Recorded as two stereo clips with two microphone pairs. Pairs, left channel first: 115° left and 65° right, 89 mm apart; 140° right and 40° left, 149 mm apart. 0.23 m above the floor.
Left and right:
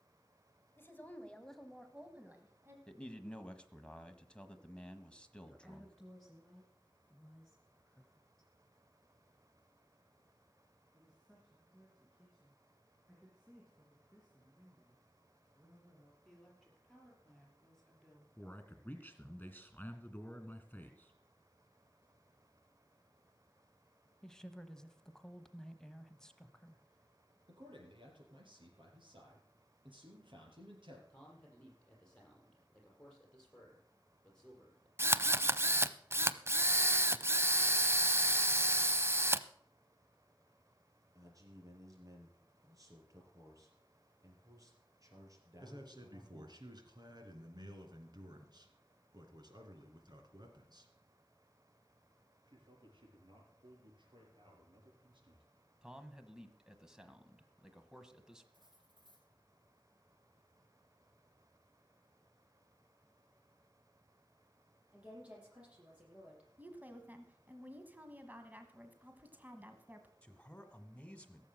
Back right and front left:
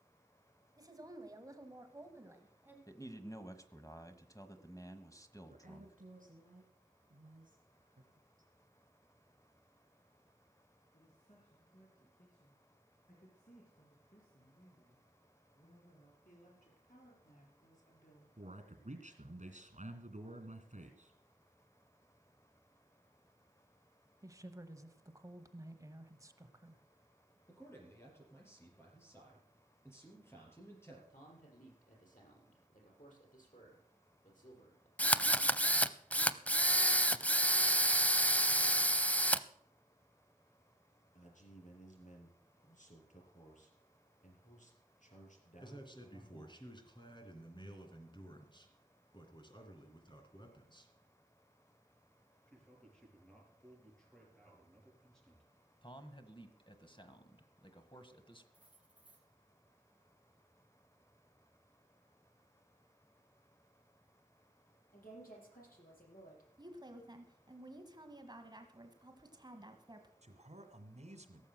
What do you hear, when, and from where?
0.8 s a woman speaking: 80° left, 1.8 m; by 2.8 s 30° right, 1.9 m
2.9 s a man speaking: straight behind, 1.2 m
5.5 s a woman speaking: 30° left, 2.5 m
10.9 s a man speaking: 145° right, 4 m
16.2 s a woman speaking: 160° right, 5.5 m
18.4 s a man speaking: 45° left, 2 m
24.2 s a woman speaking: 50° left, 1.0 m
27.5 s a man speaking: 70° right, 4 m
31.1 s a man speaking: 165° right, 6 m
35.0 s a drill: 75° right, 0.5 m
41.1 s a man speaking: 110° right, 5 m
45.6 s a man speaking: 90° right, 3 m
52.5 s a man speaking: 55° right, 6 m
55.8 s a man speaking: 145° right, 1.5 m
58.5 s cutlery clinking: 40° right, 5 m
64.9 s a woman speaking: 140° right, 7.5 m
66.6 s a woman speaking: 5° right, 1.5 m
70.2 s a man speaking: 45° left, 1.7 m